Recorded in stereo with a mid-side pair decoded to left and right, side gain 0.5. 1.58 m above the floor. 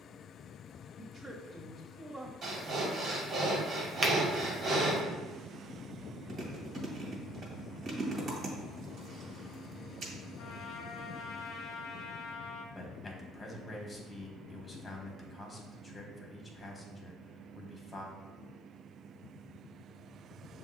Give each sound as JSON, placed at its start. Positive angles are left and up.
{"t": 1.0, "sound": "a woman speaking", "azimuth_deg": -30, "distance_m": 1.4}
{"t": 2.4, "sound": "breathing", "azimuth_deg": -50, "distance_m": 1.8}
{"t": 4.0, "sound": "a finger snap", "azimuth_deg": -20, "distance_m": 0.9}
{"t": 6.3, "sound": "chewing", "azimuth_deg": -50, "distance_m": 1.8}
{"t": 10.4, "sound": "a trumpet", "azimuth_deg": 70, "distance_m": 0.6}
{"t": 12.8, "sound": "a man speaking", "azimuth_deg": 25, "distance_m": 1.3}